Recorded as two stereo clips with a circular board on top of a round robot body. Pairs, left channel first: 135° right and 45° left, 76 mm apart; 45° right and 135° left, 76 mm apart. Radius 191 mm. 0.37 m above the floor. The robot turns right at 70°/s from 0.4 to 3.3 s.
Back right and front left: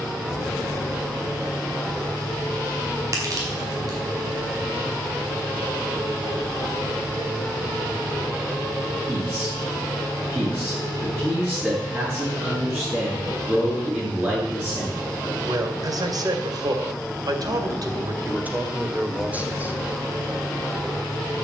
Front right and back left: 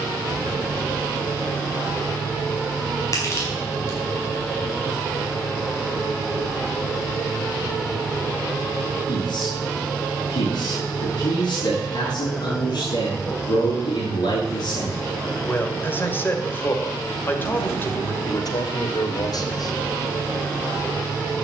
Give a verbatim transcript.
Peace. Peace. The peace that passes understanding, robed in light ascending. Well, as I said before, I thought it to you when you were talking of your losses.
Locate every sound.
3.1 s crushing: straight ahead, 4.5 m; by 4.0 s 10° left, 4.5 m
9.1 s a man speaking: 20° right, 6.5 m
15.5 s a man speaking: 20° left, 2 m
18.2 s a man speaking: 20° right, 2.5 m